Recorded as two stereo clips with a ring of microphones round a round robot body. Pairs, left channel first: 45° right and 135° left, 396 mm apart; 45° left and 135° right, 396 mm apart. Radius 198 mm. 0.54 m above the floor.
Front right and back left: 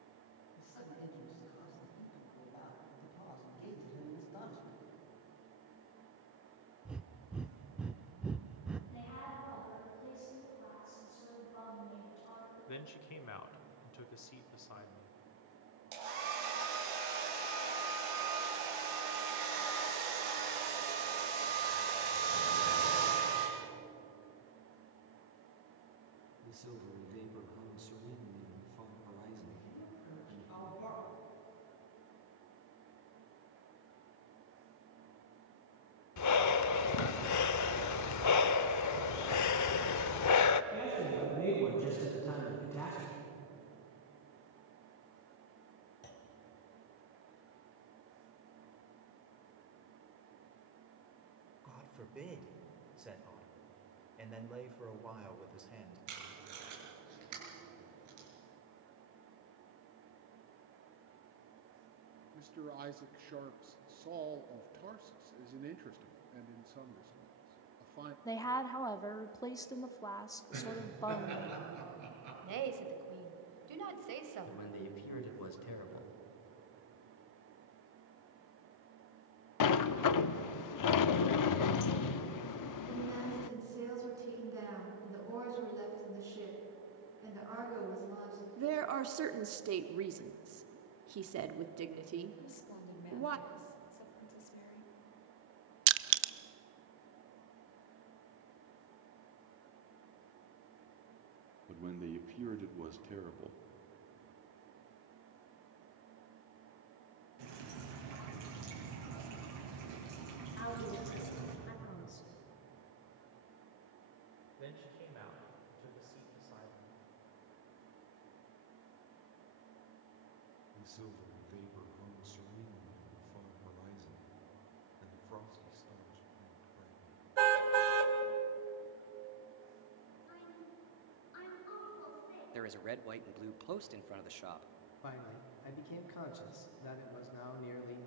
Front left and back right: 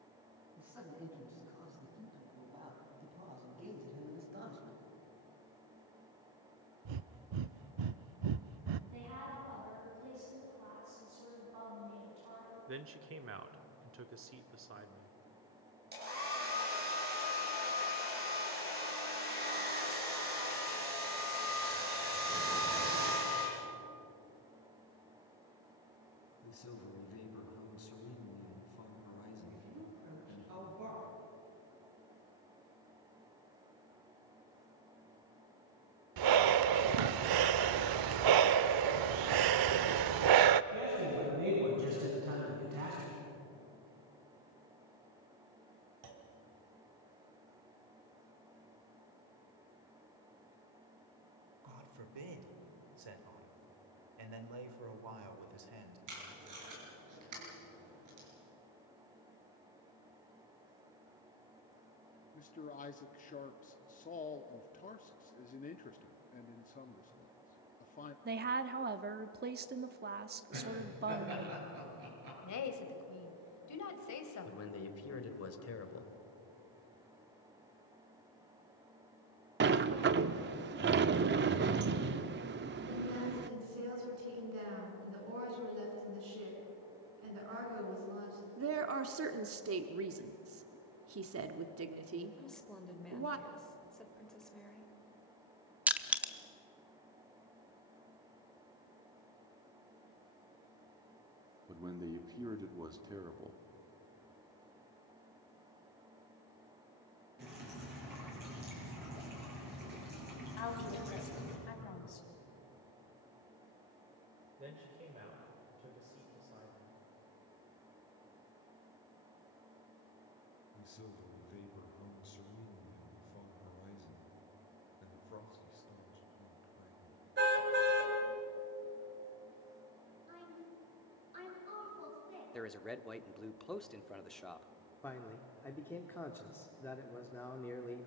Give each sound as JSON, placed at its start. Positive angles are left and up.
{"t": 0.6, "sound": "a man speaking", "azimuth_deg": -50, "distance_m": 6.5}
{"t": 6.8, "sound": "breathing", "azimuth_deg": -135, "distance_m": 0.6}
{"t": 8.9, "sound": "a woman speaking", "azimuth_deg": -105, "distance_m": 7.0}
{"t": 12.7, "sound": "a man speaking", "azimuth_deg": -85, "distance_m": 1.0}
{"t": 15.9, "sound": "a hair dryer", "azimuth_deg": 160, "distance_m": 6.0}
{"t": 26.4, "sound": "a man speaking", "azimuth_deg": 100, "distance_m": 4.5}
{"t": 29.5, "sound": "a woman speaking", "azimuth_deg": -90, "distance_m": 10.0}
{"t": 36.2, "sound": "breathing", "azimuth_deg": -95, "distance_m": 0.6}
{"t": 40.7, "sound": "a man speaking", "azimuth_deg": -130, "distance_m": 5.0}
{"t": 46.0, "sound": "a clunk", "azimuth_deg": -110, "distance_m": 3.0}
{"t": 51.6, "sound": "a man speaking", "azimuth_deg": -135, "distance_m": 2.0}
{"t": 56.1, "sound": "tape being pulled", "azimuth_deg": 180, "distance_m": 7.0}
{"t": 62.3, "sound": "a man speaking", "azimuth_deg": 95, "distance_m": 0.7}
{"t": 68.2, "sound": "a woman speaking", "azimuth_deg": -115, "distance_m": 0.7}
{"t": 70.5, "sound": "laughter", "azimuth_deg": -175, "distance_m": 9.5}
{"t": 72.4, "sound": "a woman speaking", "azimuth_deg": 95, "distance_m": 2.5}
{"t": 74.5, "sound": "a man speaking", "azimuth_deg": -10, "distance_m": 2.0}
{"t": 79.6, "sound": "a sliding door", "azimuth_deg": -75, "distance_m": 0.5}
{"t": 82.9, "sound": "a woman speaking", "azimuth_deg": -145, "distance_m": 7.0}
{"t": 88.6, "sound": "a woman speaking", "azimuth_deg": 180, "distance_m": 0.9}
{"t": 92.4, "sound": "a woman speaking", "azimuth_deg": -45, "distance_m": 2.5}
{"t": 95.9, "sound": "crushing", "azimuth_deg": 145, "distance_m": 0.6}
{"t": 101.7, "sound": "a man speaking", "azimuth_deg": 165, "distance_m": 1.0}
{"t": 107.4, "sound": "dripping", "azimuth_deg": 160, "distance_m": 8.0}
{"t": 110.6, "sound": "a woman speaking", "azimuth_deg": 15, "distance_m": 4.0}
{"t": 114.6, "sound": "a man speaking", "azimuth_deg": 155, "distance_m": 2.5}
{"t": 120.7, "sound": "a man speaking", "azimuth_deg": 105, "distance_m": 2.0}
{"t": 127.4, "sound": "a car horn", "azimuth_deg": 160, "distance_m": 2.0}
{"t": 130.3, "sound": "a woman speaking", "azimuth_deg": -60, "distance_m": 8.0}
{"t": 132.5, "sound": "a man speaking", "azimuth_deg": 135, "distance_m": 0.9}
{"t": 135.0, "sound": "a man speaking", "azimuth_deg": -40, "distance_m": 1.3}